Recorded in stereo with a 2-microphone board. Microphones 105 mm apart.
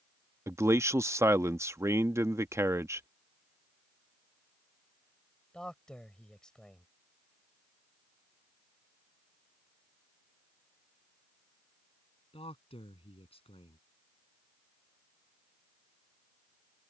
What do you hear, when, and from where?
0.5 s a man speaking: 25° right (ahead or behind)
5.5 s a man speaking: 5° left (ahead or behind)
12.3 s a man speaking: 65° left (ahead or behind)